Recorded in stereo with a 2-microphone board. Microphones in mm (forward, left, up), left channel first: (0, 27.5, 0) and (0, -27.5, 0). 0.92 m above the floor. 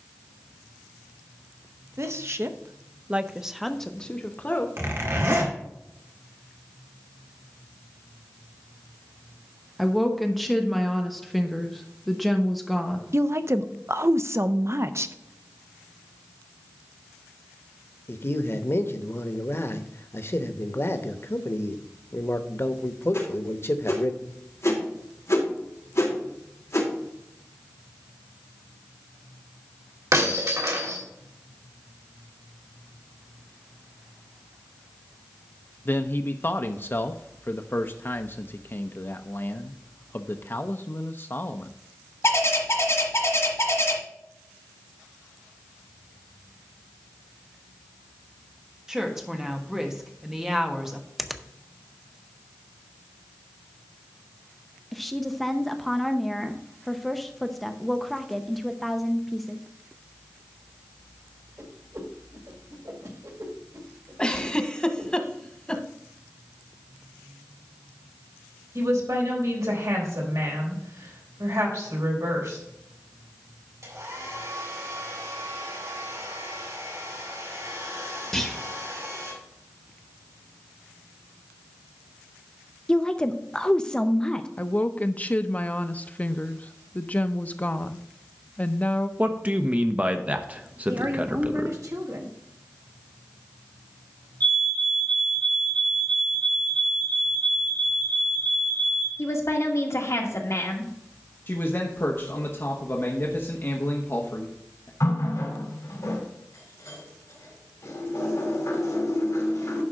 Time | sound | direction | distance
2.0 | a woman speaking | 60° right (ahead or behind) | 0.9 m
4.8 | a zipper | 50° right (ahead or behind) | 1.9 m
9.8 | a woman speaking | centre (ahead or behind) | 1.1 m
13.1 | a woman speaking | 55° right (ahead or behind) | 0.6 m
18.1 | a man speaking | 50° left (ahead or behind) | 0.9 m
23.1 | a whoosh | 60° left (ahead or behind) | 3.5 m
30.1 | breaking glass | 85° right | 3 m
35.9 | a man speaking | 45° left (ahead or behind) | 0.6 m
42.2 | a bird | 55° left (ahead or behind) | 1.3 m
48.9 | a woman speaking | 10° right (ahead or behind) | 1.5 m
51.2 | a finger snap | 5° right (ahead or behind) | 0.6 m
54.9 | a woman speaking | centre (ahead or behind) | 0.7 m
61.6 | a whoosh | 80° right | 1.7 m
64.2 | a giggle | 15° left (ahead or behind) | 1.0 m
68.8 | a woman speaking | 80° right | 4 m
73.8 | a hair dryer | 85° right | 5 m
78.3 | a clunk | 5° left (ahead or behind) | 2.0 m
82.9 | a woman speaking | 15° left (ahead or behind) | 0.5 m
84.6 | a woman speaking | 30° left (ahead or behind) | 0.5 m
89.2 | a man speaking | 25° right (ahead or behind) | 0.8 m
90.9 | a woman speaking | 75° right (ahead or behind) | 1.5 m
94.4 | a fire alarm | 35° left (ahead or behind) | 3 m
99.2 | a woman speaking | 60° left (ahead or behind) | 2.0 m
101.5 | a man speaking | 45° left (ahead or behind) | 1.2 m
105.0 | a running tap | 70° left (ahead or behind) | 3.5 m